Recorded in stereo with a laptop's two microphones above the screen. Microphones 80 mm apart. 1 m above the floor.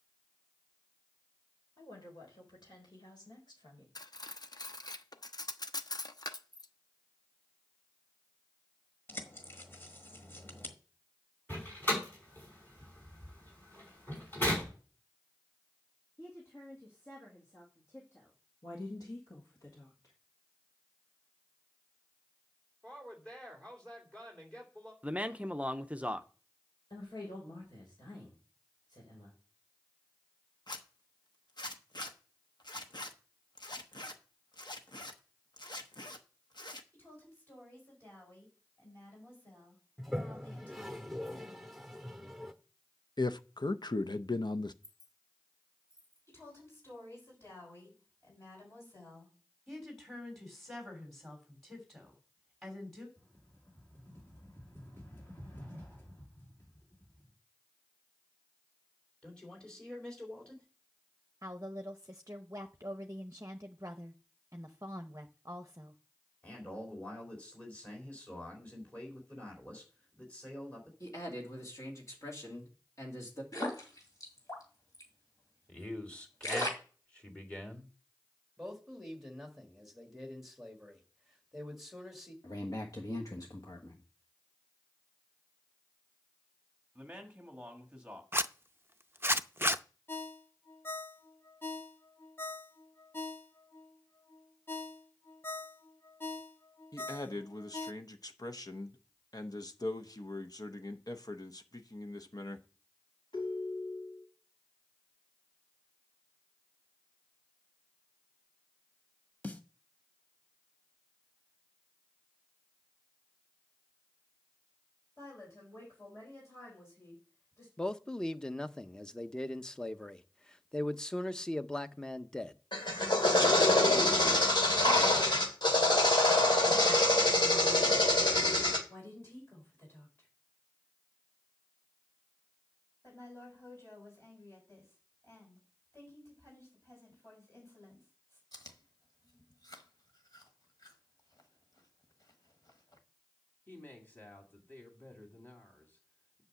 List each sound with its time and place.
1.8 s a woman speaking: 55° left (ahead or behind), 3.5 m; by 3.9 s 65° left (ahead or behind), 4.5 m
4.0 s cutlery clinking: 55° left (ahead or behind), 0.6 m
9.1 s a bird: 25° left (ahead or behind), 1.2 m
11.5 s a door slam: 20° left (ahead or behind), 5.5 m
16.2 s a woman speaking: 35° left (ahead or behind), 2 m
18.6 s a woman speaking: 50° left (ahead or behind), 1.6 m
22.8 s a woman speaking: 15° left (ahead or behind), 2.5 m
25.0 s a man speaking: 15° right (ahead or behind), 0.6 m
26.9 s a man speaking: 65° left (ahead or behind), 3.5 m
30.7 s a zipper: 60° left (ahead or behind), 1.0 m
36.9 s a woman speaking: 25° left (ahead or behind), 5 m
40.0 s a toilet flushing: centre (ahead or behind), 1.1 m
43.2 s a man speaking: 60° left (ahead or behind), 0.5 m
44.8 s keys jangling: 45° left (ahead or behind), 3 m
46.3 s a woman speaking: 30° left (ahead or behind), 6 m
49.7 s a woman speaking: centre (ahead or behind), 3 m
53.2 s a rattle: 25° left (ahead or behind), 2 m
59.2 s a man speaking: 10° left (ahead or behind), 3 m
61.4 s a woman speaking: 35° right (ahead or behind), 0.7 m
66.4 s a man speaking: 15° left (ahead or behind), 3 m
71.0 s a man speaking: 40° left (ahead or behind), 2.5 m
73.5 s a splash: 45° left (ahead or behind), 2.5 m
75.7 s a man speaking: 15° left (ahead or behind), 2.5 m
78.6 s a man speaking: 5° right (ahead or behind), 1.8 m
82.4 s a man speaking: 50° left (ahead or behind), 1.3 m
87.0 s a man speaking: 15° right (ahead or behind), 1.5 m
88.3 s a zipper: 30° right (ahead or behind), 0.5 m
90.1 s a ringtone: 30° left (ahead or behind), 0.6 m
96.9 s a man speaking: 50° left (ahead or behind), 0.8 m
103.3 s a ringtone: 85° left, 3.5 m
109.4 s a snare drum: 20° left (ahead or behind), 0.9 m
115.2 s a woman speaking: 35° left (ahead or behind), 3.5 m
117.8 s a man speaking: 10° left (ahead or behind), 0.7 m
122.7 s a drill: 80° left, 2 m
128.9 s a woman speaking: 30° left (ahead or behind), 5 m
133.0 s a woman speaking: 30° left (ahead or behind), 6.5 m
138.5 s chewing: 60° left (ahead or behind), 1.2 m
143.7 s a woman speaking: 25° left (ahead or behind), 2.5 m